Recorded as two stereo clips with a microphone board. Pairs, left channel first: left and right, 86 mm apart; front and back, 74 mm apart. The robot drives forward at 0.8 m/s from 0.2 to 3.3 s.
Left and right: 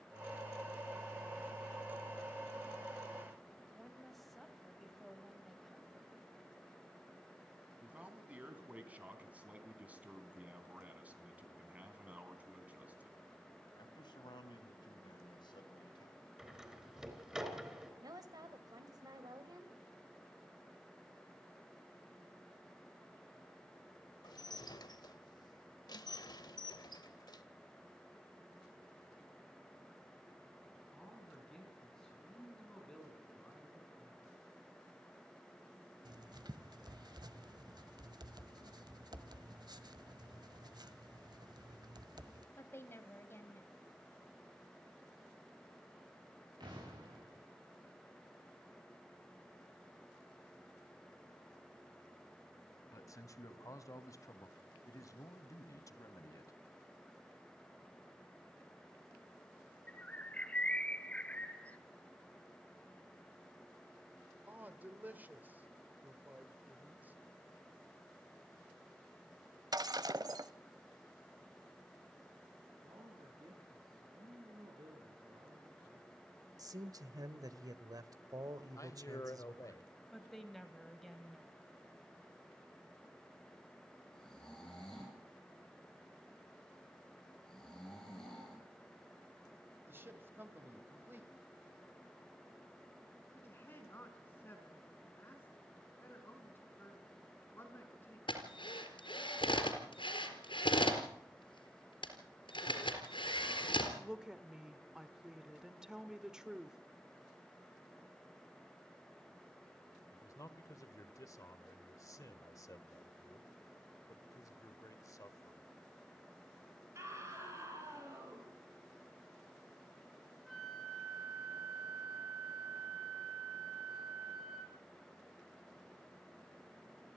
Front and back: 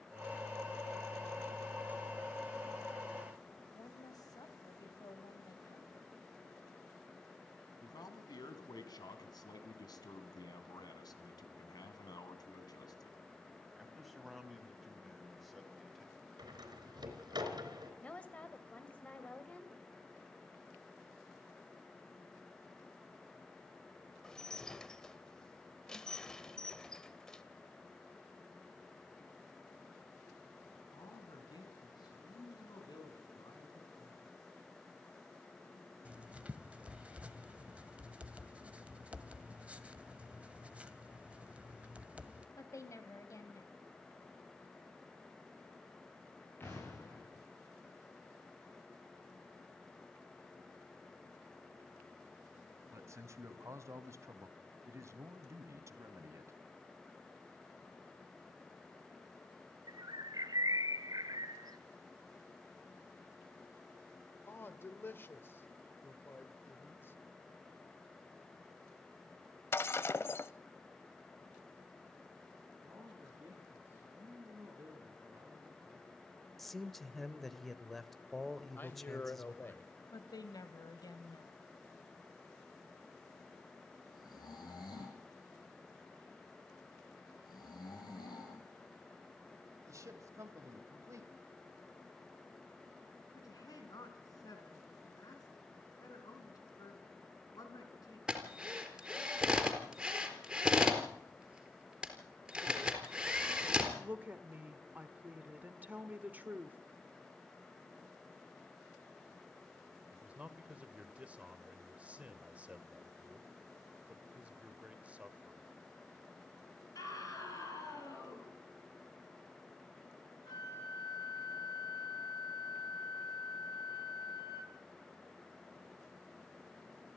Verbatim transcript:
We found that the earthquake shock had slightly disturbed the apparatus, and it took me half an hour to adjust it. After surrounding the two men, I suddenly tapped. Noah Stab at one nine well again? They never again. But since you have caused all this trouble, it is your duty to remedy it. Oh, delicious, replied Gibbons. It seemed to him that he had left all evil I'm chances away. But they never again met. The ship's company complete. The head on seven fast, better own for one hundred two. Look at me, I pleaded, and tell me the truth. It was not because of your dishonor and your sin I said that to you, but because of your great suffering. Oh!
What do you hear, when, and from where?
3.7 s a woman speaking: straight ahead, 1.9 m
7.8 s a man speaking: 20° right, 3 m
13.8 s a man speaking: 90° left, 3 m
16.4 s a door slam: 170° right, 3.5 m
18.0 s a woman speaking: 70° right, 2 m
24.2 s dishes clattering: 75° left, 1.2 m
30.9 s a man speaking: 5° left, 5 m
36.0 s writing: 110° right, 1.6 m
42.6 s a woman speaking: 30° left, 2.5 m
46.6 s an explosion: 65° right, 9 m
52.9 s a man speaking: 135° left, 2 m
59.9 s a bird: 165° left, 1.0 m
64.5 s a man speaking: 35° right, 1.6 m
69.7 s breaking glass: 55° right, 0.9 m
72.8 s a man speaking: 120° right, 5 m
76.6 s a man speaking: 90° right, 1.4 m
78.8 s a man speaking: 50° left, 1.5 m
80.1 s a woman speaking: 5° left, 1.9 m
84.1 s snoring: 5° left, 9.5 m
89.9 s a man speaking: 150° right, 2.5 m
93.3 s a woman speaking: 25° left, 5 m
98.3 s a drill: 100° left, 4 m
104.0 s a woman speaking: 160° right, 1.4 m
110.1 s a man speaking: 115° left, 1.4 m
117.0 s a scream: 35° right, 7.5 m
120.5 s a flute: straight ahead, 7 m